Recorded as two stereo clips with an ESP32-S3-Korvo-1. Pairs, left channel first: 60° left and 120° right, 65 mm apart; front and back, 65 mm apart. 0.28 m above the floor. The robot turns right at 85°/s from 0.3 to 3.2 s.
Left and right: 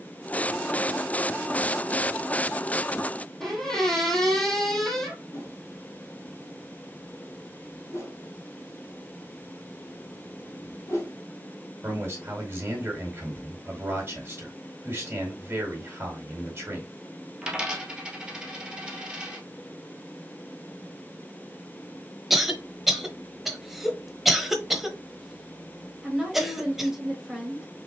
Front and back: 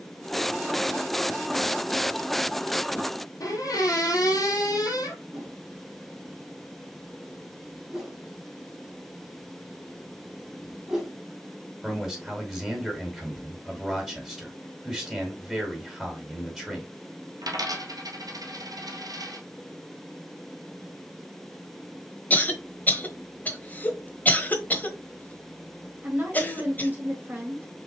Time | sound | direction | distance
3.4 | a squeak | 25° right | 1.4 m
5.3 | a whoosh | 100° left | 2.5 m
11.8 | a man speaking | 85° right | 1.8 m
17.4 | a dropped coin | 165° left | 1.3 m
22.3 | a cough | 35° right | 1.1 m
26.0 | a woman speaking | 165° left | 1.3 m